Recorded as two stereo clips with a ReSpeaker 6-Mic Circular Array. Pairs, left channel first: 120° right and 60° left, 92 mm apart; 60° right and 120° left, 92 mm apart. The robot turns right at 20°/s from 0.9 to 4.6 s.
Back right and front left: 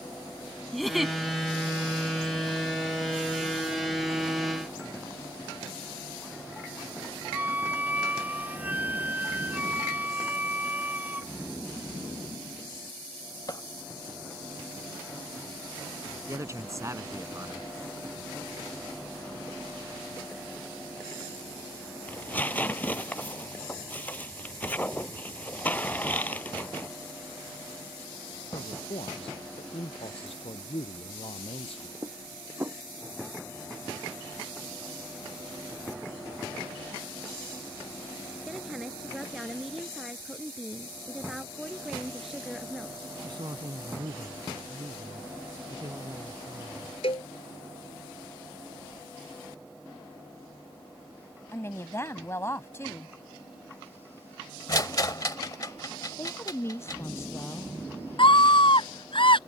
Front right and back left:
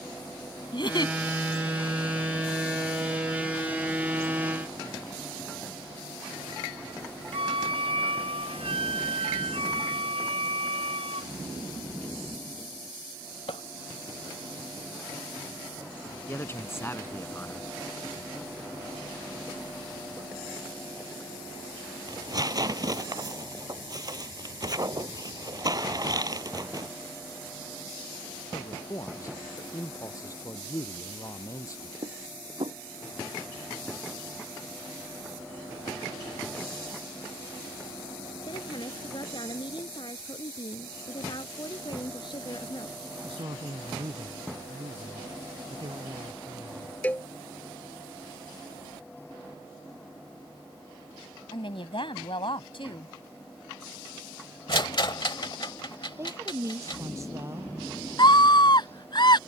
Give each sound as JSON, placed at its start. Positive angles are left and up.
{"t": 0.7, "sound": "a giggle", "azimuth_deg": -30}
{"t": 7.3, "sound": "a flute", "azimuth_deg": 130}
{"t": 13.5, "sound": "a gunshot", "azimuth_deg": -70}
{"t": 16.3, "sound": "a man speaking", "azimuth_deg": 5}
{"t": 22.1, "sound": "tearing paper", "azimuth_deg": 165}
{"t": 28.5, "sound": "a man speaking", "azimuth_deg": -115}
{"t": 32.0, "sound": "dishes clattering", "azimuth_deg": 125}
{"t": 38.5, "sound": "a woman speaking", "azimuth_deg": -25}
{"t": 43.2, "sound": "a man speaking", "azimuth_deg": 90}
{"t": 47.0, "sound": "a cowbell", "azimuth_deg": -135}
{"t": 51.5, "sound": "a woman speaking", "azimuth_deg": -60}
{"t": 54.7, "sound": "a rattle", "azimuth_deg": -80}
{"t": 56.2, "sound": "a woman speaking", "azimuth_deg": 180}
{"t": 58.2, "sound": "a scream", "azimuth_deg": -95}